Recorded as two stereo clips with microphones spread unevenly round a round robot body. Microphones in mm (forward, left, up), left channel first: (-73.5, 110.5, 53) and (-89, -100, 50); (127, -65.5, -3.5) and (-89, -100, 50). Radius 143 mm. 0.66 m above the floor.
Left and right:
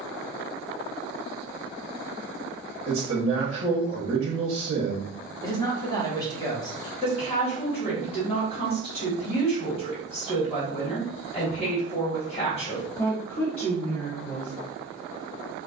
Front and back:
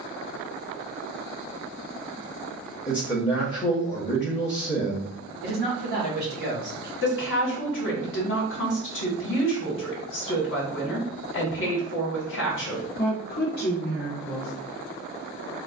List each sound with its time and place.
2.9 s a man speaking: 40° right, 0.8 m
5.4 s a man speaking: 150° left, 1.3 m
7.0 s a woman speaking: 20° left, 1.3 m
13.0 s a woman speaking: 25° left, 1.6 m